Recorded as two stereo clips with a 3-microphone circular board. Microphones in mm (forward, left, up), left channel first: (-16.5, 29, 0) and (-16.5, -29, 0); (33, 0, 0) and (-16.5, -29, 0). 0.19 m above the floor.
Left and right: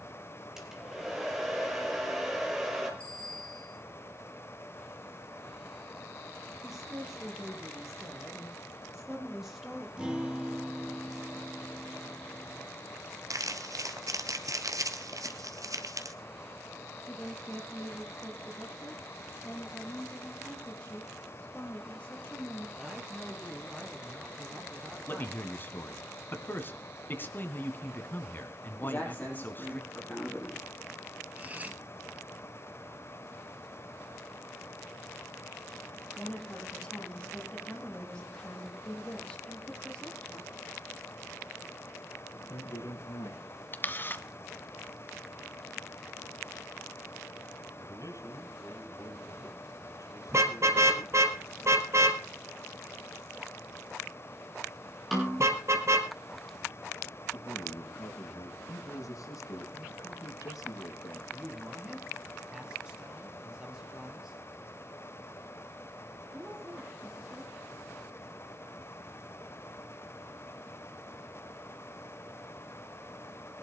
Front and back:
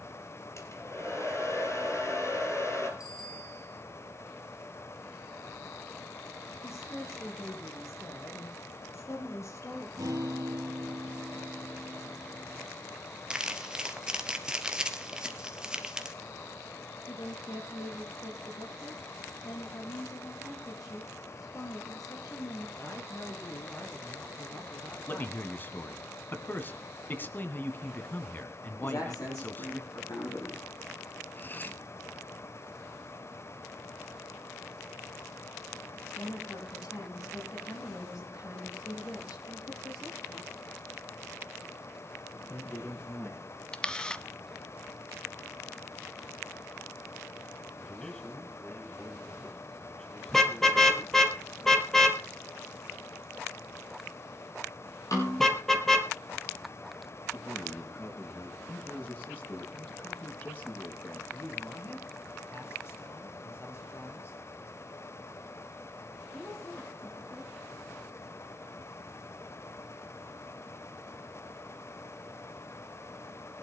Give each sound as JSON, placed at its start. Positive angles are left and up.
{"t": 0.6, "sound": "a hair dryer", "azimuth_deg": -10, "distance_m": 4.5}
{"t": 3.0, "sound": "a bicycle bell", "azimuth_deg": 15, "distance_m": 8.0}
{"t": 6.6, "sound": "a woman speaking", "azimuth_deg": -5, "distance_m": 5.5}
{"t": 10.0, "sound": "a guitar", "azimuth_deg": -165, "distance_m": 2.5}
{"t": 13.3, "sound": "crumpling", "azimuth_deg": -75, "distance_m": 1.8}
{"t": 17.1, "sound": "a woman speaking", "azimuth_deg": 20, "distance_m": 8.0}
{"t": 22.8, "sound": "a man speaking", "azimuth_deg": -10, "distance_m": 3.5}
{"t": 25.1, "sound": "a man speaking", "azimuth_deg": 65, "distance_m": 2.0}
{"t": 28.8, "sound": "a man speaking", "azimuth_deg": 25, "distance_m": 9.0}
{"t": 31.4, "sound": "cutlery clinking", "azimuth_deg": -25, "distance_m": 2.0}
{"t": 36.2, "sound": "a woman speaking", "azimuth_deg": 15, "distance_m": 7.0}
{"t": 42.3, "sound": "a man speaking", "azimuth_deg": 80, "distance_m": 5.5}
{"t": 43.7, "sound": "a camera shutter", "azimuth_deg": 95, "distance_m": 1.0}
{"t": 47.8, "sound": "a man speaking", "azimuth_deg": 105, "distance_m": 5.0}
{"t": 50.3, "sound": "a car horn", "azimuth_deg": -55, "distance_m": 2.5}
{"t": 55.1, "sound": "a snare drum", "azimuth_deg": 0, "distance_m": 6.0}
{"t": 57.3, "sound": "a man speaking", "azimuth_deg": 85, "distance_m": 5.5}
{"t": 61.3, "sound": "a man speaking", "azimuth_deg": -15, "distance_m": 4.5}
{"t": 66.3, "sound": "a woman speaking", "azimuth_deg": -20, "distance_m": 5.5}